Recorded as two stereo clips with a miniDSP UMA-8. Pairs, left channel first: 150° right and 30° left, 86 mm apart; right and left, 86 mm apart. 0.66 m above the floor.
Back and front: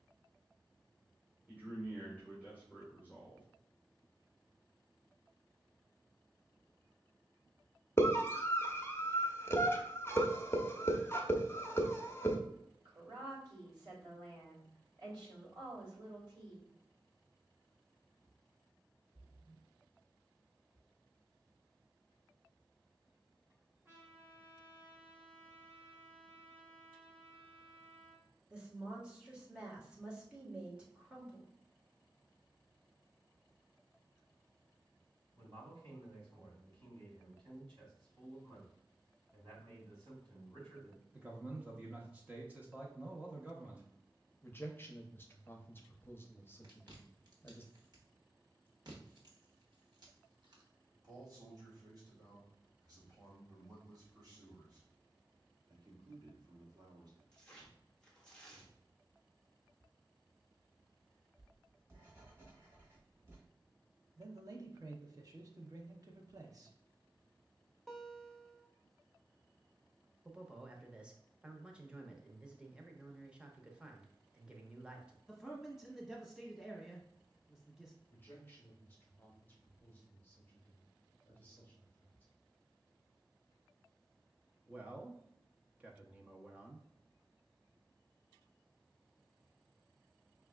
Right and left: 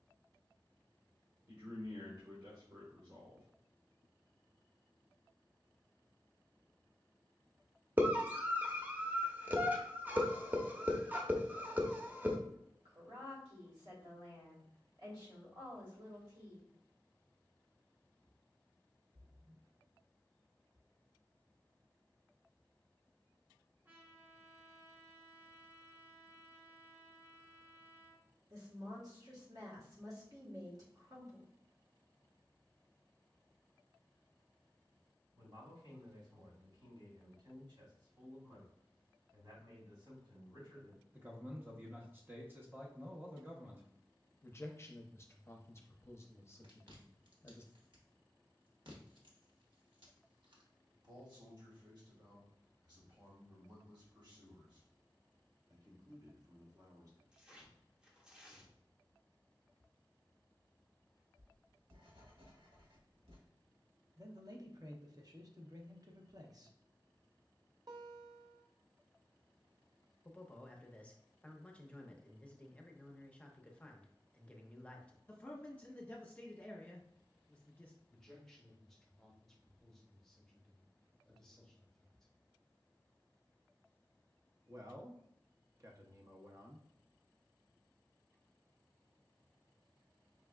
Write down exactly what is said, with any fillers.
He drew near to a desperate resolve. "Karaki," said the lamb, and showed all his little teeth. This monstrous mass must be made to crumble. When Babo came the next morning, the king gave him ten chests full of money, and that made the simpleton richer than... The government of the United States is like no other government. Rejection of Mister Baffin's proposal is such a dis- Paul Soldier faced about as upon relentless pursuers, and concluded from the flowers. Then the lady prayed the fishers to bring him to her place. Popopo, after this, found much enjoyment in visiting every millinery shop he could find, and giving new life to the ferment in the devastated area was the gist. Rejection of Mister Baffin's proposal is such a, that is such an effect. Well, Captain Nemo went on,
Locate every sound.
1.5 s a man speaking: 100° left, 1.5 m
8.0 s a scream: 155° left, 0.8 m
12.8 s a woman speaking: 70° left, 2 m
19.1 s a splash: 90° left, 0.8 m
23.9 s a trumpet: 65° left, 1.3 m
28.5 s a woman speaking: 105° left, 1.5 m
35.4 s a man speaking: 65° left, 2.5 m
41.1 s a man speaking: 75° left, 0.9 m
44.4 s a man speaking: 105° right, 0.6 m
46.6 s chewing: 65° left, 1.1 m
51.0 s a man speaking: 70° left, 2 m
55.7 s a man speaking: 55° left, 1.3 m
57.3 s tearing paper: 155° left, 1.0 m
61.4 s writing: 90° left, 1.7 m
64.2 s a man speaking: 60° left, 0.8 m
67.9 s a guitar: 125° left, 0.6 m
70.2 s a man speaking: 35° right, 0.7 m
75.3 s a man speaking: 45° right, 1.1 m
78.1 s a man speaking: 160° right, 1.2 m
84.7 s a man speaking: 90° left, 0.6 m